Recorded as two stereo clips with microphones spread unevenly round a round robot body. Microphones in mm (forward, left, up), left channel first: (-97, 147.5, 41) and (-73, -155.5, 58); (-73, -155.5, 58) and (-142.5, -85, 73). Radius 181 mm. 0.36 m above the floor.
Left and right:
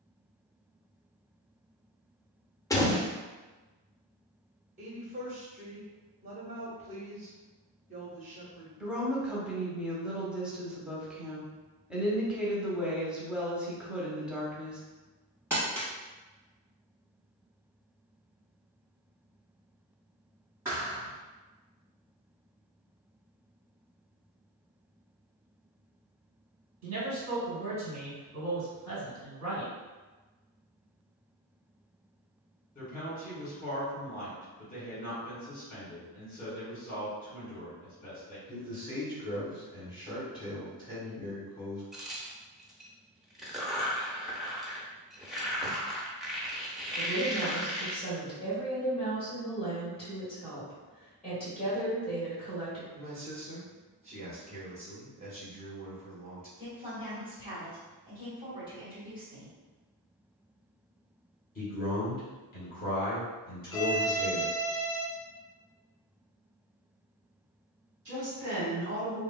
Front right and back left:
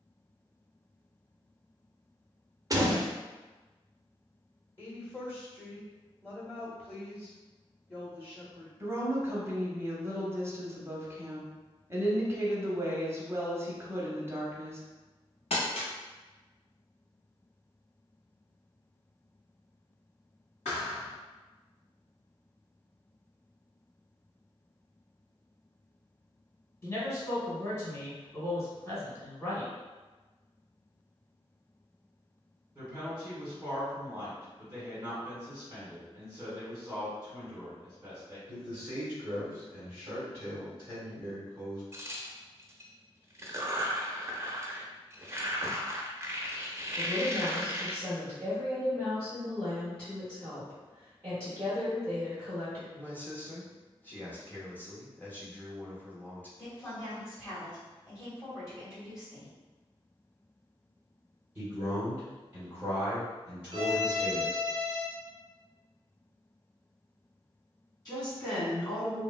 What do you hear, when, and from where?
2.7 s a door slam: 155° left, 0.5 m
4.8 s a woman speaking: 40° right, 1.5 m
8.8 s a woman speaking: 175° right, 0.8 m
15.5 s crumpling: 5° right, 0.5 m
20.6 s a thud: 5° right, 0.8 m
26.8 s a man speaking: 90° right, 1.6 m
32.8 s a woman speaking: 60° left, 1.5 m
38.5 s a man speaking: 55° left, 1.5 m
41.9 s a crack: straight behind, 0.6 m
47.0 s a woman speaking: 15° left, 1.7 m
53.0 s a man speaking: 40° right, 0.9 m
56.6 s a woman speaking: 15° right, 1.8 m
61.5 s a man speaking: 60° left, 1.5 m
63.7 s a violin: 80° left, 0.7 m
68.0 s a woman speaking: 40° right, 1.5 m